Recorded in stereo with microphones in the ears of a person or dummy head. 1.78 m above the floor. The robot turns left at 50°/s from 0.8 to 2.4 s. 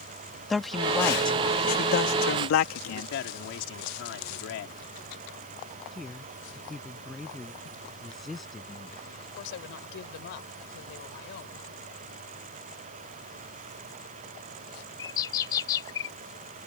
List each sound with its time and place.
0.5 s a man speaking: straight behind; by 3.1 s 100° left
2.9 s a man speaking: 70° left (ahead or behind)
5.9 s a man speaking: centre (ahead or behind)
9.4 s a woman speaking: 65° left (ahead or behind)
15.0 s a bird: 25° left (ahead or behind)